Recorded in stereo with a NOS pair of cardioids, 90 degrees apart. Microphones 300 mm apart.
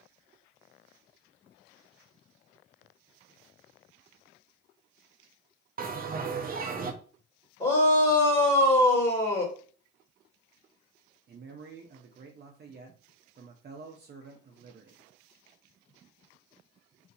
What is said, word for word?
Oh! In memory of the great Lafayette, from a fellow servant of liberty.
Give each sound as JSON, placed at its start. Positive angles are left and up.
{"t": 5.8, "sound": "a bell", "azimuth_deg": -30, "distance_m": 0.7}
{"t": 7.6, "sound": "a shout", "azimuth_deg": 20, "distance_m": 1.8}
{"t": 11.3, "sound": "a man speaking", "azimuth_deg": -35, "distance_m": 0.7}